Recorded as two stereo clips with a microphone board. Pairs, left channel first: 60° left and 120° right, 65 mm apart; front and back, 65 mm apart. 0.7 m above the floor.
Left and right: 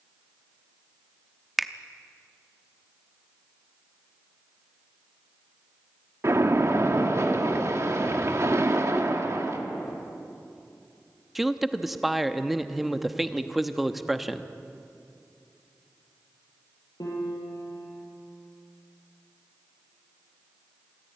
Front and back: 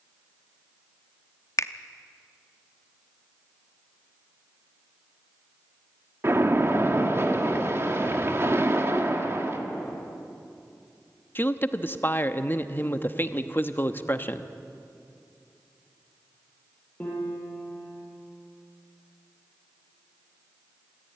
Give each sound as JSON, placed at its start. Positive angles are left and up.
{"t": 1.6, "sound": "a finger snap", "azimuth_deg": -30, "distance_m": 0.6}
{"t": 6.2, "sound": "a splash", "azimuth_deg": -145, "distance_m": 1.6}
{"t": 11.3, "sound": "a man speaking", "azimuth_deg": -35, "distance_m": 0.8}
{"t": 17.0, "sound": "a piano", "azimuth_deg": 70, "distance_m": 6.5}